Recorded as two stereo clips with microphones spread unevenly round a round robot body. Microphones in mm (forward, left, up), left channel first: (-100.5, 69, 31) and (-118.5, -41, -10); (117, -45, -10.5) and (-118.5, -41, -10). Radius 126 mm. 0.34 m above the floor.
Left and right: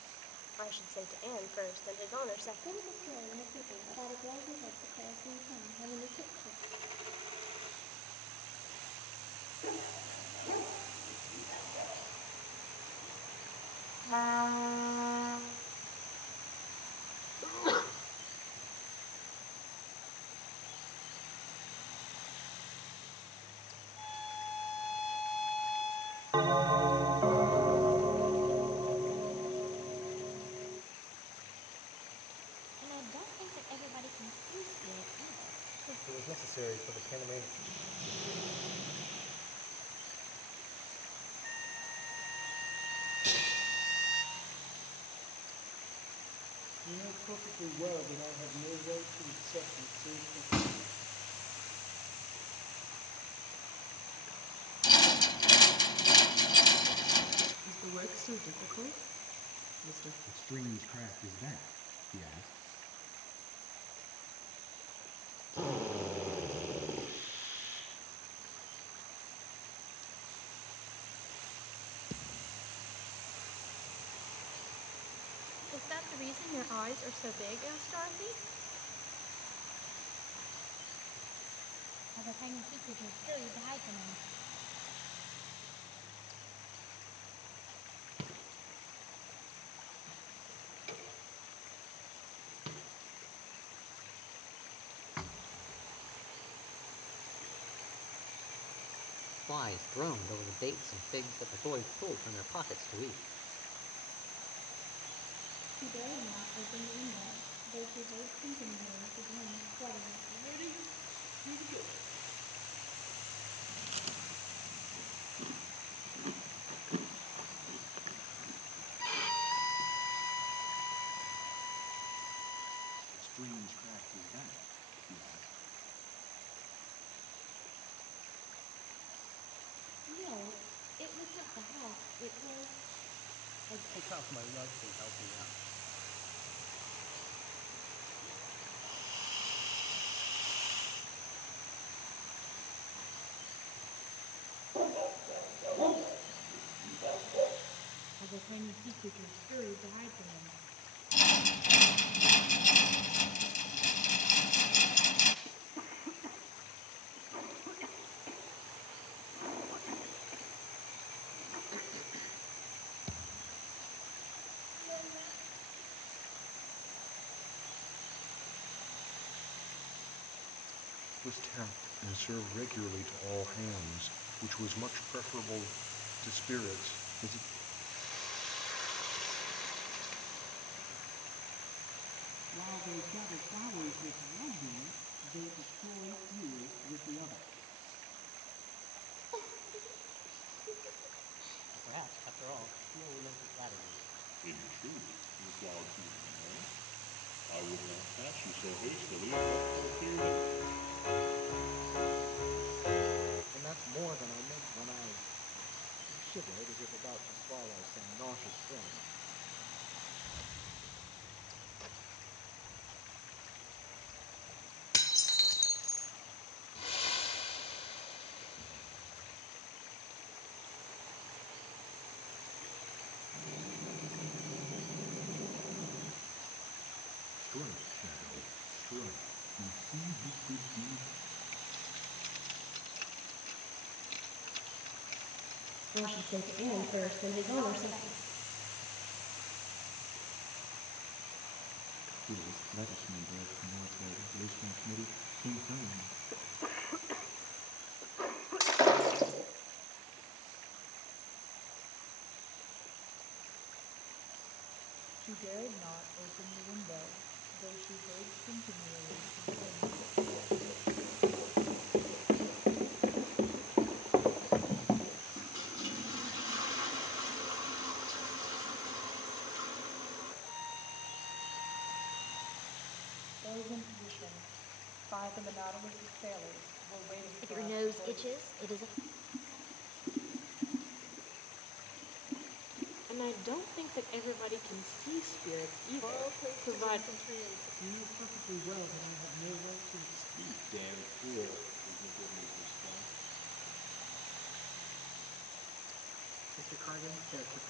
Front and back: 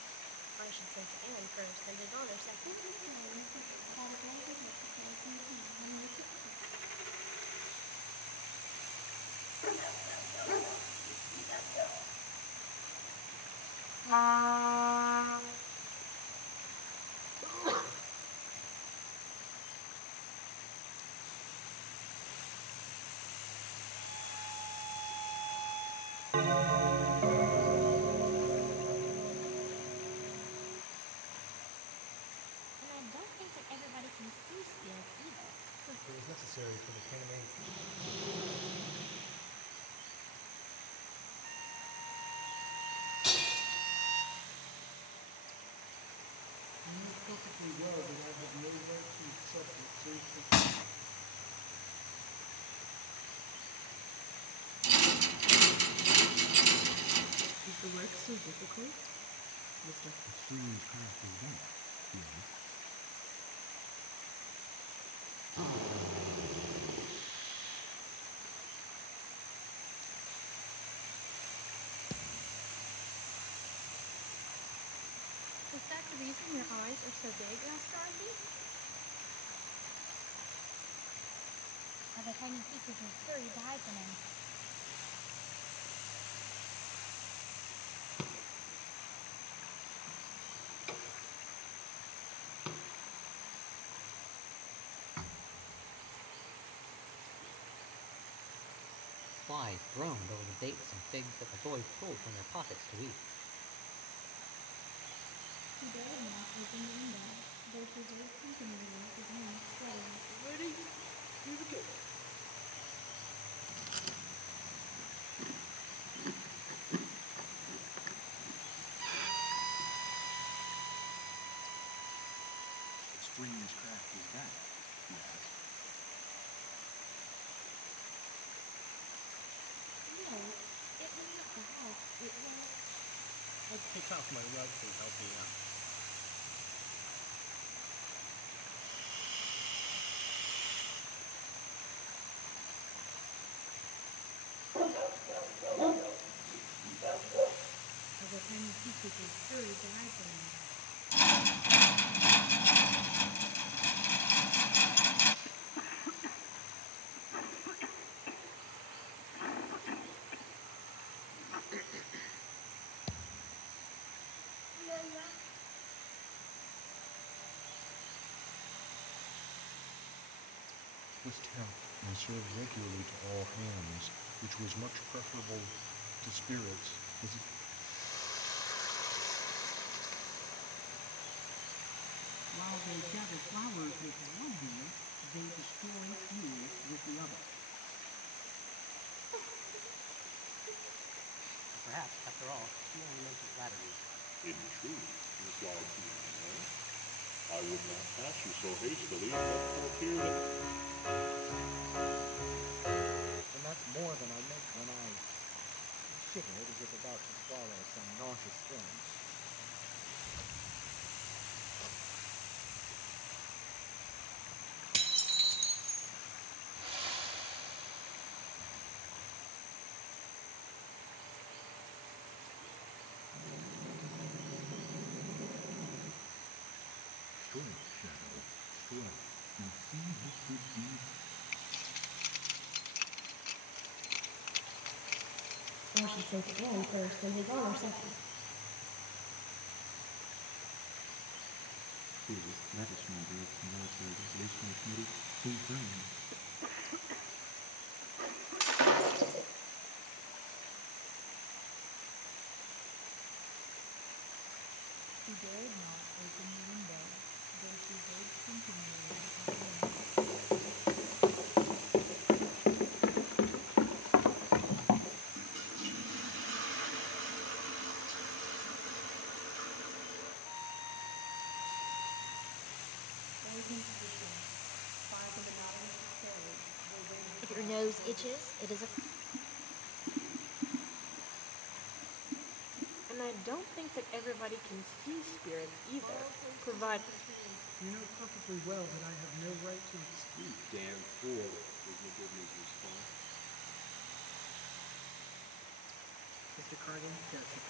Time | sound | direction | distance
0.6 | a woman speaking | 155° left | 1.3 m
2.6 | a woman speaking | 165° right | 9 m
6.6 | a dropped coin | 140° right | 5 m
9.6 | a dog barking | 55° right | 2 m
14.1 | a trumpet | 10° right | 1.9 m
17.4 | a sneeze | 125° left | 0.9 m
24.0 | a violin | straight behind | 7.5 m
26.3 | a bell | 135° right | 0.5 m
32.8 | a woman speaking | 120° right | 2.0 m
36.1 | a man speaking | 160° left | 1.8 m
37.6 | an explosion | 115° right | 10 m
41.4 | a trumpet | 175° left | 4 m
43.2 | breaking glass | 95° right | 6 m
46.9 | a man speaking | 150° right | 7 m
50.5 | a gunshot | 10° right | 0.7 m
54.8 | a rattle | 140° left | 0.7 m
57.6 | a woman speaking | 145° right | 4 m
60.3 | a man speaking | 160° left | 3 m
65.5 | a drill | 170° right | 10 m
72.1 | a thud | 75° right | 2.5 m
75.7 | a woman speaking | 155° right | 1.5 m
82.2 | a woman speaking | 110° right | 2.0 m
88.2 | a rattle | 95° right | 3.5 m
95.2 | knocking | straight behind | 1.7 m
99.5 | a man speaking | 140° left | 0.9 m
105.8 | a woman speaking | 145° right | 8.5 m
110.3 | a child speaking | 85° right | 5 m
113.7 | chewing | 125° right | 1.0 m
119.0 | a violin | 160° left | 1.5 m
123.1 | a man speaking | 65° right | 2.5 m
130.1 | a woman speaking | 135° right | 7 m
133.9 | a man speaking | 25° right | 1.3 m
138.8 | a hiss | 145° right | 2 m
144.8 | a dog barking | 120° right | 2 m
148.2 | a woman speaking | 125° right | 4.5 m
151.1 | a rattle | 80° left | 0.8 m
155.4 | a cough | 40° right | 2.5 m
161.7 | throat clearing | 140° right | 2.5 m
163.1 | a thud | 70° right | 0.7 m
164.8 | a child speaking | 100° right | 1.4 m
171.2 | a man speaking | straight behind | 1.1 m
177.8 | frying | 55° right | 1.0 m
182.5 | a man speaking | 45° right | 2.5 m
189.3 | a giggle | 145° right | 5.5 m
191.7 | a man speaking | 105° right | 2 m
194.4 | a man speaking | 95° right | 7 m
199.3 | a piano | 85° left | 0.8 m
203.5 | a man speaking | 115° right | 1.0 m
210.2 | keys jangling | 55° right | 0.6 m
214.9 | dishes clattering | 150° left | 0.7 m
216.8 | breathing | 120° left | 0.7 m
223.3 | breathing | 130° right | 5 m
227.4 | a man speaking | 135° right | 3.5 m
231.5 | keys jangling | 50° right | 1.8 m
235.9 | a woman speaking | 115° right | 7 m
242.3 | a man speaking | 115° right | 3 m
246.3 | a cough | 175° left | 1.4 m
248.6 | breaking glass | 160° right | 7.5 m
255.2 | a woman speaking | 160° right | 1.6 m
259.1 | running footsteps | 85° right | 5.5 m
265.4 | a toilet flushing | 150° right | 4.5 m
270.4 | a violin | 105° right | 7 m
273.4 | a woman speaking | 170° right | 2 m
277.4 | a woman speaking | 90° right | 1.4 m
279.0 | boiling | 150° right | 4 m
283.1 | a woman speaking | 75° left | 0.9 m
286.0 | a woman speaking | 155° left | 1.2 m
287.8 | a man speaking | 110° right | 4 m
290.4 | a man speaking | 120° right | 4 m
296.6 | a man speaking | 150° right | 4 m